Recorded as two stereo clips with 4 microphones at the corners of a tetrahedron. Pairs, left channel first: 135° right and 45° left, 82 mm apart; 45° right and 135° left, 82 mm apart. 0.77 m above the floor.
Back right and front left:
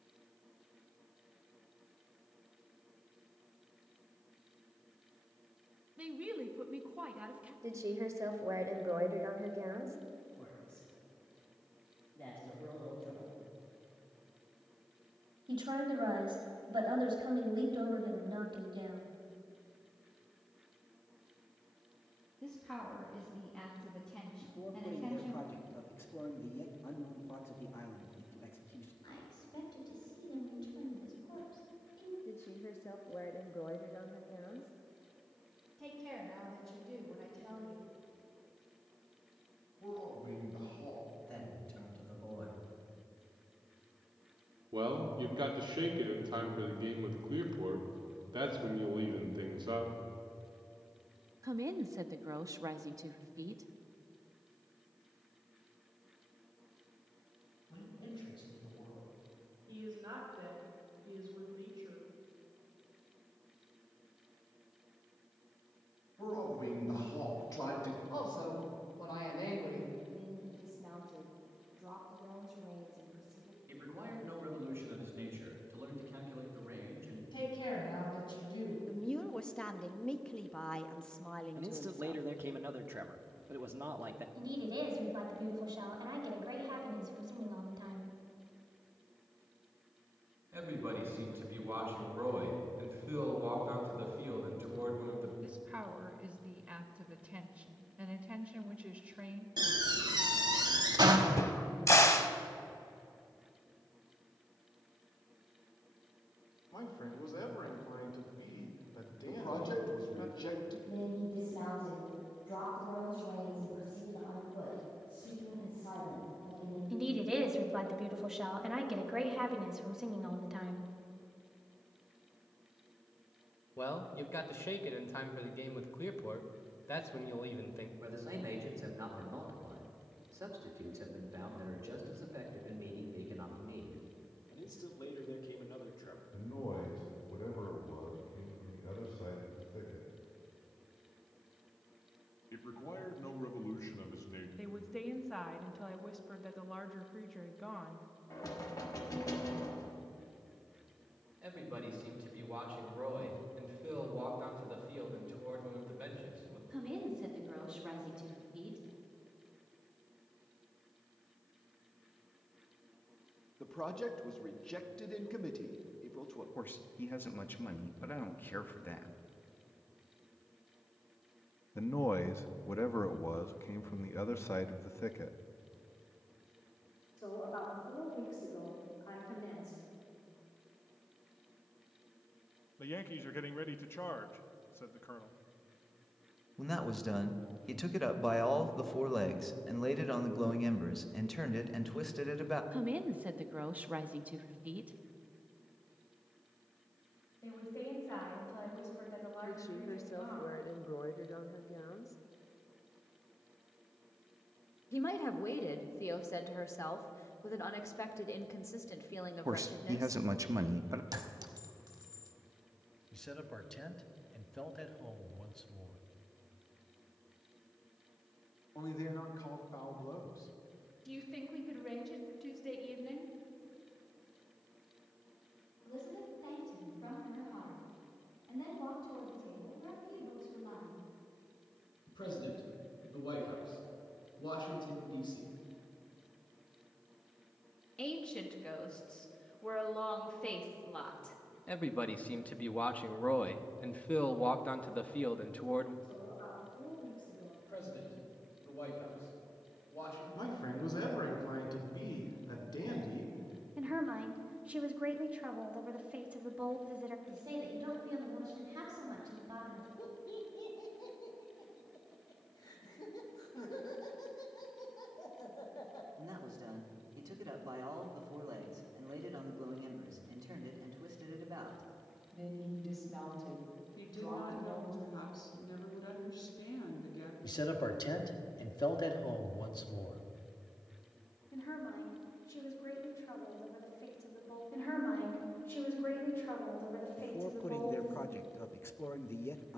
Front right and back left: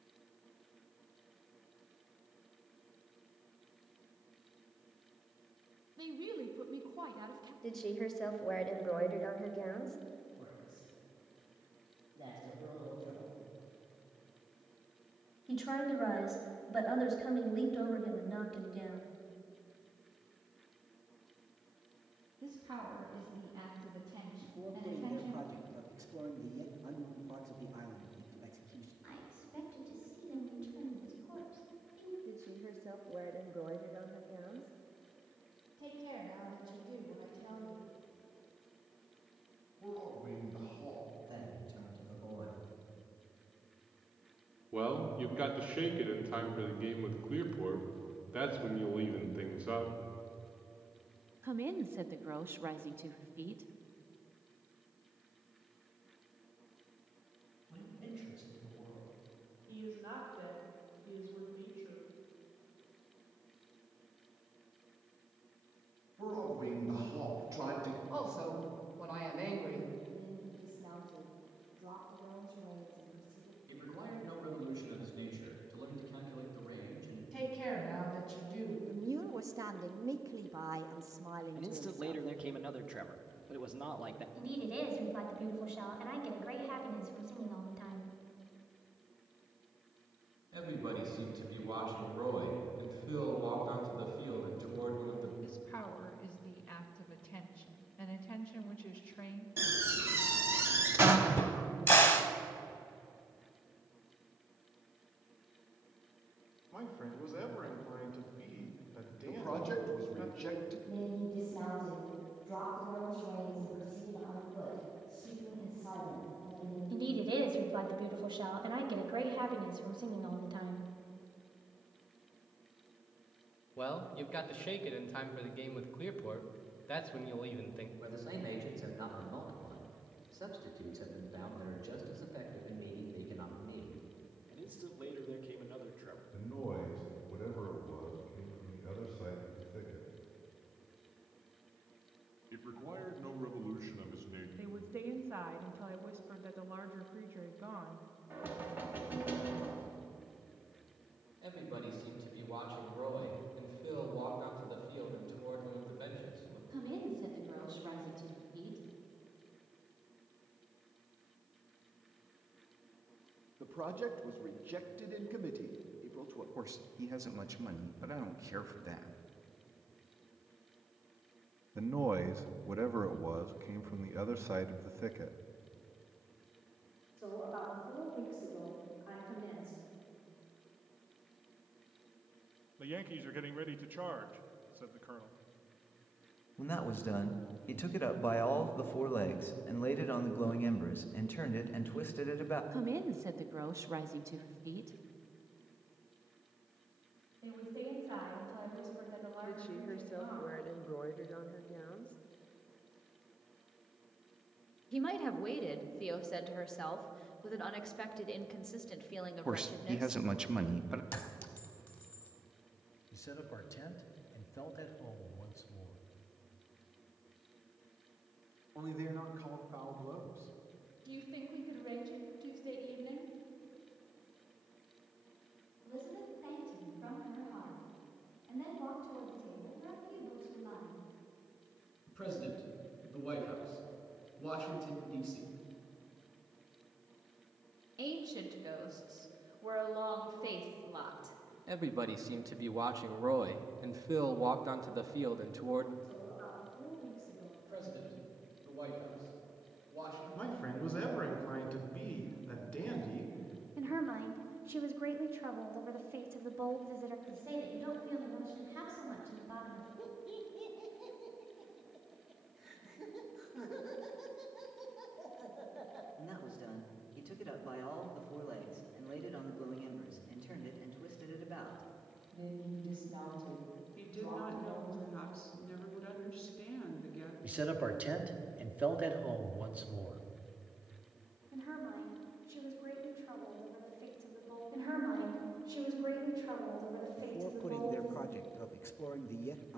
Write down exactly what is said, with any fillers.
They really put me quite out of. Did she herself wear it embroidered on her gowns? He tried to rise, but others coming leaped over him and knocked him down. This power is the act of attention. And attention. Their project of exploring the yet unknown parts of the island into execution. I expected to see them returning his corpse. Did she herself wear it embroidered on her gowns? Take care now that you do what I tell you. We're in the hall. Then turn to the boy. Well, you've got to shake it in time for the game with Clearport. That's when you'll even things up. Come in, said the Grosch, rising to her feet. What an interest in the world. He is not dead. He is with nature. We're already in the hall, trying to... Also, when I am angry... He dismounted, dropped the bronze reins and proceeded. It required no revolution of his nature to learn to calculate the range and... Take care now that you do. The mule was standing meekly by and smiling An to instant himself. Later there came another tremor, but it was not like that. Indeed it is, replied the beautiful shell, and I get a great happiness from singing all the time. Everybody seemed to be watching Roy, and Phil walked onto the field and toward one of the... This power is the act of attention, an attention which is trained... My friend was ever inclined to be a damn... The project was rejected. Then he dismounted, dropped the bronze reins and proceeded on foot, stooping and silent. Indeed it is, replied the beautiful shell, and I get a great happiness from singing all the time. Well, you've got to shake it in time for the game with Clearport. That's when you'll even think... Where the same agents have not been multiplied, substitutes have been found that are just as effective in meeting the economic need. An instant later there came another tremor. The noise, whatever it was, came from the other side of the thicket. It required no revolution of his nature. They would stay inside until I whispered that the larger creature had gone. Everybody seemed to be watching Roy, and Phil walked onto the field and toward one of the benches. Come in, said the Grosch, rising to her feet. The project was rejected in committee, April twelfth. Of course, he hasn't much money, but I don't care for that. The noise, whatever it was, came from the other side of the thicket. So about four weeks ago, I commenced. The Yankees are getting ready to charge, said the colonel. When that was done, he took it up by all the four legs and laid it on the glowing embers and turned it and twisted it about. Come in, said the Grosch, rising to her feet. They would stay inside until I whispered that the large... Did she herself wear it embroidered on her gowns? He might have waited, Theo said to herself, with an unexpected, inconsistent feeling of wretchedness. Of course, he hasn't much money, but... We set up our tent and felt at home once more. Only they are not called foul blows. Do you think we could arrange it for Tuesday evening? Elizabeth thanked him from her heart, and then walked toward the table where a few books were lying. President of the White House, Washington, D C Ancient ghosts were a long-faced lot. Everybody seemed to be watching Roy, and Phil walked onto the field and toward... So about four weeks ago... President of the White House, Washington... My friend was ever inclined to be a dandy. In her mind, she was greatly troubled over the fate of the bold visitor. To say that you don't feel emotion half so much at the bottom of... When that was done, he took it up by all the four legs and laid it on the glowing embers and turned it and twisted it about. Then he dismounted. He did not know, perhaps never would understand the gap. We set up our tent and felt at home once more. In her mind, she was greatly troubled over the fate of the bold. In her mind, she was greatly troubled over the fate of the bold. Before putting their project of exploring the yet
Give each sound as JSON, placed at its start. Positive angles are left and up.
{"t": 6.0, "sound": "a woman speaking", "azimuth_deg": 120, "distance_m": 1.0}
{"t": 7.6, "sound": "a woman speaking", "azimuth_deg": 35, "distance_m": 1.1}
{"t": 10.4, "sound": "a man speaking", "azimuth_deg": 160, "distance_m": 2.5}
{"t": 15.5, "sound": "a woman speaking", "azimuth_deg": 45, "distance_m": 1.7}
{"t": 22.4, "sound": "a woman speaking", "azimuth_deg": 150, "distance_m": 1.4}
{"t": 24.4, "sound": "a man speaking", "azimuth_deg": 175, "distance_m": 1.7}
{"t": 29.0, "sound": "a woman speaking", "azimuth_deg": -150, "distance_m": 4.0}
{"t": 32.2, "sound": "a woman speaking", "azimuth_deg": 175, "distance_m": 0.7}
{"t": 35.8, "sound": "a woman speaking", "azimuth_deg": 145, "distance_m": 3.0}
{"t": 39.8, "sound": "a man speaking", "azimuth_deg": -145, "distance_m": 4.5}
{"t": 41.2, "sound": "a man speaking", "azimuth_deg": 150, "distance_m": 3.5}
{"t": 44.7, "sound": "a man speaking", "azimuth_deg": 60, "distance_m": 1.2}
{"t": 51.4, "sound": "a woman speaking", "azimuth_deg": 85, "distance_m": 0.6}
{"t": 57.7, "sound": "a man speaking", "azimuth_deg": -145, "distance_m": 5.0}
{"t": 59.7, "sound": "a woman speaking", "azimuth_deg": 80, "distance_m": 2.0}
{"t": 66.2, "sound": "a man speaking", "azimuth_deg": -175, "distance_m": 4.0}
{"t": 68.1, "sound": "a woman speaking", "azimuth_deg": -150, "distance_m": 3.5}
{"t": 70.1, "sound": "a woman speaking", "azimuth_deg": 130, "distance_m": 1.4}
{"t": 73.7, "sound": "a man speaking", "azimuth_deg": 105, "distance_m": 3.5}
{"t": 77.3, "sound": "a woman speaking", "azimuth_deg": -135, "distance_m": 4.5}
{"t": 78.9, "sound": "a woman speaking", "azimuth_deg": 150, "distance_m": 0.7}
{"t": 81.5, "sound": "a man speaking", "azimuth_deg": 70, "distance_m": 0.6}
{"t": 84.3, "sound": "a woman speaking", "azimuth_deg": 55, "distance_m": 2.0}
{"t": 90.5, "sound": "a man speaking", "azimuth_deg": 105, "distance_m": 3.5}
{"t": 95.4, "sound": "a woman speaking", "azimuth_deg": -5, "distance_m": 0.8}
{"t": 99.6, "sound": "a door slam", "azimuth_deg": 75, "distance_m": 1.0}
{"t": 101.4, "sound": "a crack", "azimuth_deg": -100, "distance_m": 0.8}
{"t": 106.7, "sound": "a man speaking", "azimuth_deg": -150, "distance_m": 2.0}
{"t": 109.3, "sound": "a man speaking", "azimuth_deg": -130, "distance_m": 2.0}
{"t": 110.9, "sound": "a woman speaking", "azimuth_deg": -125, "distance_m": 4.5}
{"t": 116.9, "sound": "a woman speaking", "azimuth_deg": 130, "distance_m": 1.3}
{"t": 123.8, "sound": "a man speaking", "azimuth_deg": -110, "distance_m": 0.9}
{"t": 128.0, "sound": "a man speaking", "azimuth_deg": 95, "distance_m": 2.0}
{"t": 134.5, "sound": "a man speaking", "azimuth_deg": -160, "distance_m": 1.5}
{"t": 136.3, "sound": "a man speaking", "azimuth_deg": -135, "distance_m": 1.4}
{"t": 142.5, "sound": "a man speaking", "azimuth_deg": 180, "distance_m": 1.2}
{"t": 144.6, "sound": "a woman speaking", "azimuth_deg": 145, "distance_m": 0.8}
{"t": 148.3, "sound": "knocking", "azimuth_deg": -165, "distance_m": 1.2}
{"t": 151.4, "sound": "a man speaking", "azimuth_deg": 120, "distance_m": 2.5}
{"t": 156.7, "sound": "a woman speaking", "azimuth_deg": 125, "distance_m": 1.8}
{"t": 163.6, "sound": "a man speaking", "azimuth_deg": 155, "distance_m": 0.8}
{"t": 166.6, "sound": "a man speaking", "azimuth_deg": 170, "distance_m": 0.7}
{"t": 171.8, "sound": "a man speaking", "azimuth_deg": 180, "distance_m": 0.6}
{"t": 177.2, "sound": "a woman speaking", "azimuth_deg": -160, "distance_m": 2.0}
{"t": 182.8, "sound": "a man speaking", "azimuth_deg": -175, "distance_m": 0.6}
{"t": 186.6, "sound": "a man speaking", "azimuth_deg": -50, "distance_m": 0.7}
{"t": 192.7, "sound": "a woman speaking", "azimuth_deg": 110, "distance_m": 0.6}
{"t": 197.4, "sound": "a woman speaking", "azimuth_deg": 180, "distance_m": 4.0}
{"t": 199.4, "sound": "a woman speaking", "azimuth_deg": -110, "distance_m": 0.6}
{"t": 204.9, "sound": "a woman speaking", "azimuth_deg": -125, "distance_m": 0.8}
{"t": 209.4, "sound": "a man speaking", "azimuth_deg": 60, "distance_m": 0.5}
{"t": 211.1, "sound": "a clink", "azimuth_deg": 20, "distance_m": 0.9}
{"t": 213.1, "sound": "a man speaking", "azimuth_deg": -55, "distance_m": 0.7}
{"t": 218.8, "sound": "a man speaking", "azimuth_deg": -170, "distance_m": 1.4}
{"t": 221.1, "sound": "a woman speaking", "azimuth_deg": 140, "distance_m": 1.9}
{"t": 225.8, "sound": "a woman speaking", "azimuth_deg": -160, "distance_m": 4.5}
{"t": 232.1, "sound": "a man speaking", "azimuth_deg": -130, "distance_m": 3.5}
{"t": 238.0, "sound": "a woman speaking", "azimuth_deg": 150, "distance_m": 1.5}
{"t": 241.7, "sound": "a man speaking", "azimuth_deg": 160, "distance_m": 0.6}
{"t": 246.0, "sound": "a woman speaking", "azimuth_deg": -130, "distance_m": 4.5}
{"t": 247.6, "sound": "a man speaking", "azimuth_deg": 175, "distance_m": 3.5}
{"t": 250.3, "sound": "a man speaking", "azimuth_deg": -120, "distance_m": 2.5}
{"t": 253.8, "sound": "a woman speaking", "azimuth_deg": 110, "distance_m": 1.1}
{"t": 257.3, "sound": "a woman speaking", "azimuth_deg": 80, "distance_m": 2.5}
{"t": 260.0, "sound": "laughter", "azimuth_deg": -140, "distance_m": 1.6}
{"t": 266.2, "sound": "a man speaking", "azimuth_deg": 70, "distance_m": 1.3}
{"t": 272.3, "sound": "a woman speaking", "azimuth_deg": 140, "distance_m": 3.5}
{"t": 274.0, "sound": "a woman speaking", "azimuth_deg": -120, "distance_m": 2.0}
{"t": 277.4, "sound": "a man speaking", "azimuth_deg": -155, "distance_m": 1.0}
{"t": 281.5, "sound": "a woman speaking", "azimuth_deg": -170, "distance_m": 2.0}
{"t": 284.7, "sound": "a woman speaking", "azimuth_deg": 170, "distance_m": 3.5}
{"t": 287.2, "sound": "a man speaking", "azimuth_deg": -90, "distance_m": 0.5}